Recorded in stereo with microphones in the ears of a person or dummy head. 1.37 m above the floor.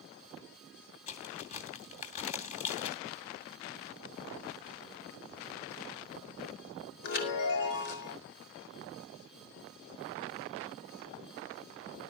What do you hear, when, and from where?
1.1 s a crack: 40° left (ahead or behind), 2.5 m
7.0 s a chime: 60° left (ahead or behind), 2.5 m